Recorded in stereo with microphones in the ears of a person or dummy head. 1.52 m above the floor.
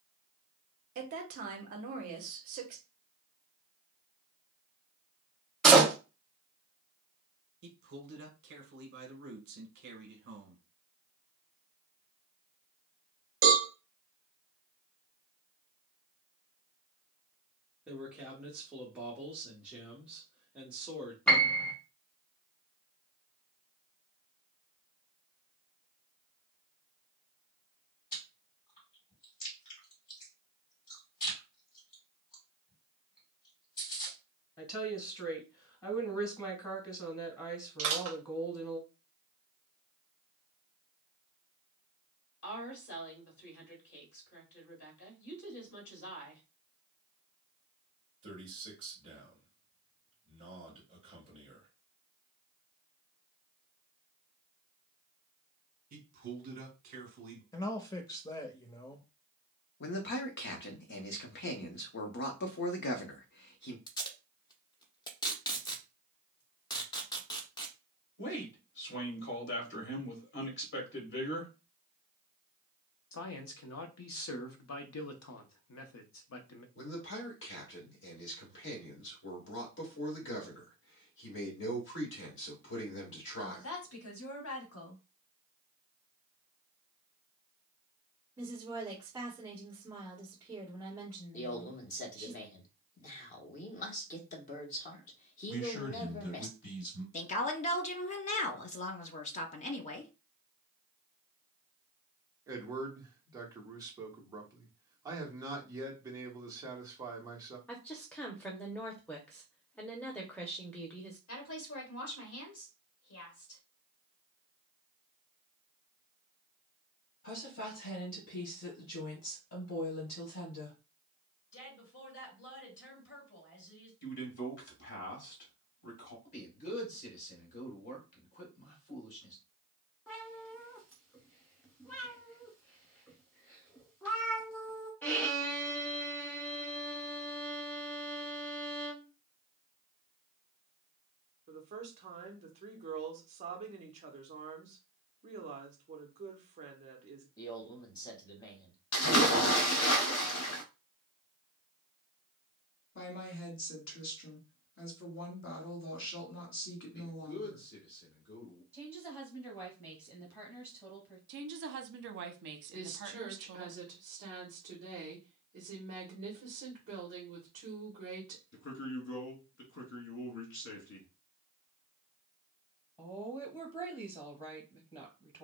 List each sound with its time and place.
0.9 s a woman speaking: 45° right (ahead or behind), 0.8 m
5.6 s a door slam: centre (ahead or behind), 0.9 m
7.6 s a man speaking: 55° right (ahead or behind), 1.3 m
13.4 s a cowbell: 50° right (ahead or behind), 1.1 m
17.9 s a man speaking: 10° right (ahead or behind), 0.8 m
21.3 s a piano: 5° left (ahead or behind), 0.8 m
28.1 s chewing: 35° left (ahead or behind), 2.5 m
34.6 s a woman speaking: 15° left (ahead or behind), 1.2 m
37.8 s crushing: 35° right (ahead or behind), 1.3 m
42.4 s a woman speaking: 55° left (ahead or behind), 2 m
48.2 s a man speaking: 30° right (ahead or behind), 1.5 m
55.9 s a man speaking: 45° right (ahead or behind), 1.9 m
57.5 s a man speaking: 20° left (ahead or behind), 0.6 m
59.8 s a man speaking: 55° left (ahead or behind), 0.6 m
63.9 s tape being pulled: 20° left (ahead or behind), 0.6 m
68.2 s a man speaking: 55° left (ahead or behind), 1.7 m
73.1 s a man speaking: 70° left (ahead or behind), 0.7 m
76.8 s a man speaking: 60° left (ahead or behind), 1.6 m
83.4 s a woman speaking: 70° left (ahead or behind), 1.2 m
88.4 s a woman speaking: 15° right (ahead or behind), 1.3 m
91.3 s a man speaking: 40° left (ahead or behind), 1.0 m
95.5 s a man speaking: 60° left (ahead or behind), 2.5 m
97.1 s a woman speaking: 35° left (ahead or behind), 0.5 m
102.5 s a man speaking: 20° right (ahead or behind), 1.0 m
107.7 s a woman speaking: 5° left (ahead or behind), 0.7 m
111.3 s a woman speaking: 75° left (ahead or behind), 1.3 m
117.2 s a woman speaking: 65° left (ahead or behind), 1.7 m
121.5 s a woman speaking: 60° left (ahead or behind), 2.5 m
124.0 s a man speaking: 55° left (ahead or behind), 2 m
126.2 s a man speaking: 50° left (ahead or behind), 2.5 m
130.1 s a cat meowing: 5° left (ahead or behind), 1.3 m
135.0 s a violin: 5° left (ahead or behind), 0.7 m
141.5 s a woman speaking: 35° right (ahead or behind), 0.8 m
147.4 s a man speaking: 15° left (ahead or behind), 1.2 m
148.9 s a splash: 75° left (ahead or behind), 0.8 m
152.9 s a woman speaking: 60° left (ahead or behind), 2.5 m
156.9 s a man speaking: 50° left (ahead or behind), 1.4 m
158.7 s a woman speaking: 20° left (ahead or behind), 1.2 m
161.3 s a woman speaking: 60° right (ahead or behind), 0.7 m
162.7 s a woman speaking: 40° right (ahead or behind), 1.1 m
168.5 s a man speaking: 65° left (ahead or behind), 2 m
173.0 s a woman speaking: 20° left (ahead or behind), 1.1 m